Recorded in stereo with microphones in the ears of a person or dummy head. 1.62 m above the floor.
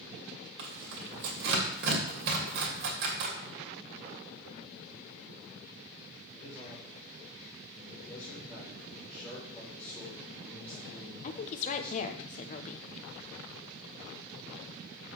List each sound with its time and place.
0.6 s tearing paper: 60° right (ahead or behind), 2.5 m
6.3 s a man speaking: 10° left (ahead or behind), 5 m
11.2 s a woman speaking: 45° left (ahead or behind), 0.9 m